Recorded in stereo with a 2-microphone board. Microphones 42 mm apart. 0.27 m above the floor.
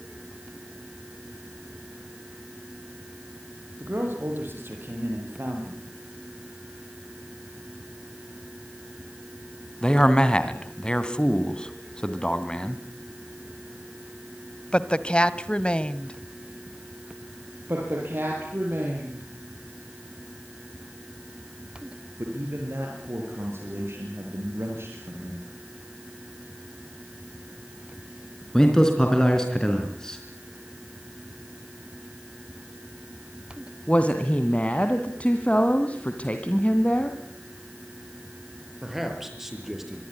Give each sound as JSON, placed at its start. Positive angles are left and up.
{"t": 3.8, "sound": "a man speaking", "side_deg": -55, "distance_m": 8.0}
{"t": 9.8, "sound": "a man speaking", "side_deg": 25, "distance_m": 2.5}
{"t": 14.7, "sound": "a woman speaking", "side_deg": 25, "distance_m": 1.4}
{"t": 17.7, "sound": "a woman speaking", "side_deg": -55, "distance_m": 6.0}
{"t": 22.2, "sound": "a man speaking", "side_deg": -70, "distance_m": 5.0}
{"t": 28.5, "sound": "a man speaking", "side_deg": 15, "distance_m": 4.0}
{"t": 33.9, "sound": "a woman speaking", "side_deg": 30, "distance_m": 1.9}
{"t": 38.8, "sound": "a man speaking", "side_deg": -5, "distance_m": 6.0}